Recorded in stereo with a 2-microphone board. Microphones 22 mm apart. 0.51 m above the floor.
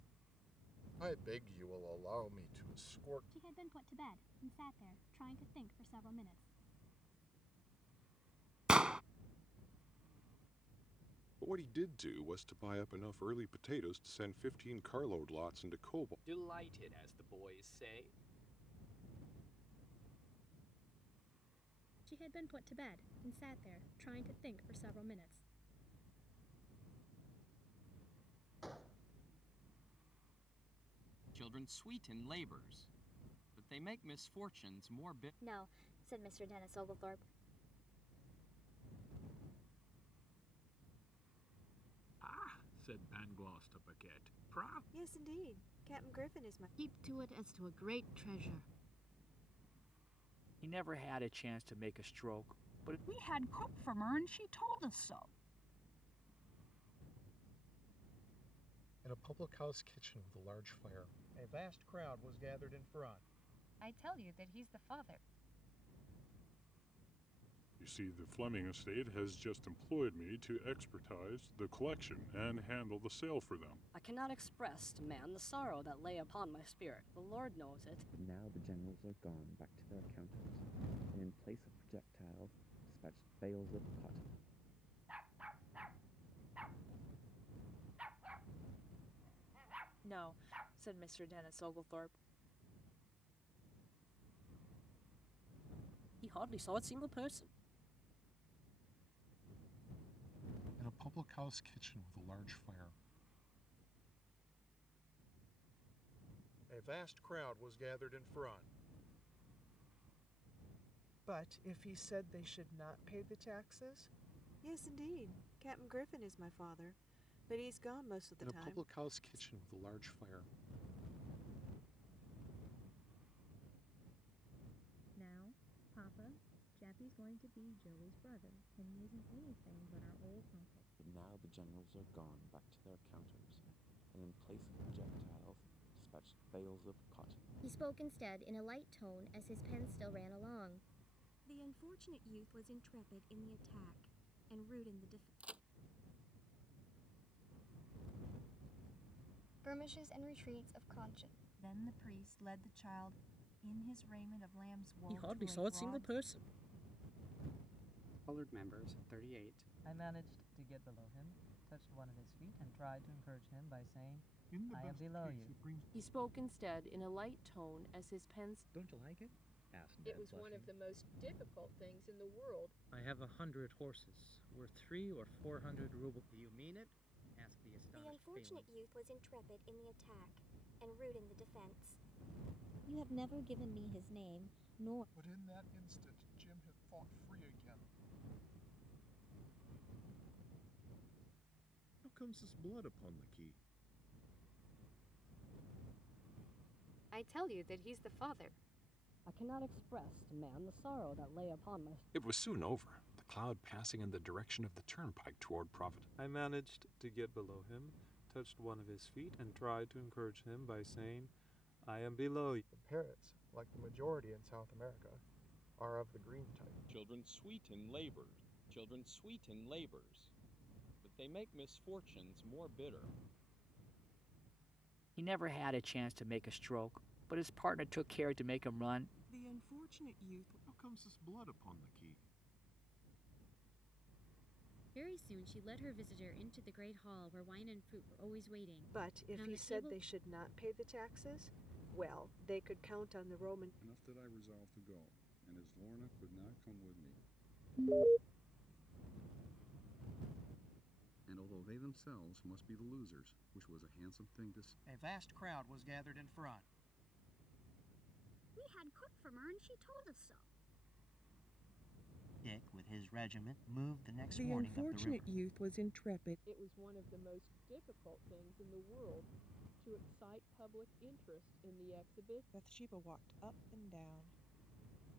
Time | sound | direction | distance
1.0 | a man speaking | 30° right (ahead or behind) | ?
3.3 | a woman speaking | 30° left (ahead or behind) | ?
8.7 | an explosion | 45° right (ahead or behind) | ?
11.4 | a man speaking | centre (ahead or behind) | ?
16.3 | a man speaking | 15° left (ahead or behind) | ?
22.1 | a woman speaking | 15° left (ahead or behind) | ?
28.6 | a gunshot | centre (ahead or behind) | ?
31.4 | a man speaking | centre (ahead or behind) | ?
35.4 | a woman speaking | 30° right (ahead or behind) | ?
42.2 | a man speaking | 50° left (ahead or behind) | ?
44.9 | a woman speaking | 25° left (ahead or behind) | ?
46.8 | a woman speaking | 50° right (ahead or behind) | ?
50.6 | a man speaking | centre (ahead or behind) | ?
53.1 | a woman speaking | 70° left (ahead or behind) | ?
59.0 | a man speaking | 65° left (ahead or behind) | ?
61.4 | a man speaking | 50° right (ahead or behind) | ?
63.8 | a woman speaking | 65° right (ahead or behind) | ?
67.8 | a man speaking | centre (ahead or behind) | ?
73.9 | a man speaking | 30° left (ahead or behind) | ?
78.1 | a man speaking | 25° left (ahead or behind) | ?
85.1 | a dog barking | 60° right (ahead or behind) | ?
90.0 | a woman speaking | 25° left (ahead or behind) | ?
96.2 | a man speaking | 10° right (ahead or behind) | ?
100.8 | a man speaking | 25° left (ahead or behind) | ?
106.7 | a man speaking | 10° left (ahead or behind) | ?
111.3 | a woman speaking | 20° right (ahead or behind) | ?
114.6 | a woman speaking | 20° right (ahead or behind) | ?
118.4 | a man speaking | 20° left (ahead or behind) | ?
125.2 | a woman speaking | 80° left | ?
131.0 | a man speaking | 10° right (ahead or behind) | ?
137.6 | a woman speaking | 5° left (ahead or behind) | ?
141.5 | a woman speaking | 30° left (ahead or behind) | ?
145.4 | a crack | 90° right | ?
149.6 | a woman speaking | 40° right (ahead or behind) | ?
151.6 | a woman speaking | 40° left (ahead or behind) | ?
155.1 | a man speaking | 20° right (ahead or behind) | ?
158.3 | a man speaking | 15° right (ahead or behind) | ?
159.8 | a man speaking | 15° right (ahead or behind) | ?
164.5 | a man speaking | 30° right (ahead or behind) | ?
165.9 | a woman speaking | 5° right (ahead or behind) | ?
168.7 | a man speaking | 85° right | ?
170.1 | a woman speaking | 30° left (ahead or behind) | ?
172.9 | a man speaking | 60° left (ahead or behind) | ?
176.3 | a man speaking | 70° right (ahead or behind) | ?
177.9 | a woman speaking | 30° right (ahead or behind) | ?
182.9 | a woman speaking | 20° right (ahead or behind) | ?
185.2 | a woman speaking | 55° right (ahead or behind) | ?
192.0 | a man speaking | 40° left (ahead or behind) | ?
197.1 | a woman speaking | 5° left (ahead or behind) | ?
199.3 | a man speaking | 65° right (ahead or behind) | ?
202.1 | a man speaking | 25° left (ahead or behind) | ?
206.2 | a man speaking | 25° left (ahead or behind) | ?
212.7 | a man speaking | 55° right (ahead or behind) | ?
216.9 | a man speaking | 50° right (ahead or behind) | ?
218.7 | a man speaking | 30° right (ahead or behind) | ?
225.2 | a man speaking | 15° right (ahead or behind) | ?
229.3 | a woman speaking | 10° right (ahead or behind) | ?
230.7 | a man speaking | 65° left (ahead or behind) | ?
234.9 | a woman speaking | 15° left (ahead or behind) | ?
238.9 | a woman speaking | 55° right (ahead or behind) | ?
243.8 | a man speaking | 10° left (ahead or behind) | ?
247.8 | an alarm | 15° right (ahead or behind) | ?
251.3 | a man speaking | 35° left (ahead or behind) | ?
254.9 | a man speaking | 15° right (ahead or behind) | ?
258.6 | a woman speaking | 40° right (ahead or behind) | ?
262.4 | a man speaking | 60° left (ahead or behind) | ?
264.4 | a woman speaking | 65° left (ahead or behind) | ?
266.5 | a woman speaking | 75° right (ahead or behind) | ?
272.5 | a woman speaking | 45° left (ahead or behind) | ?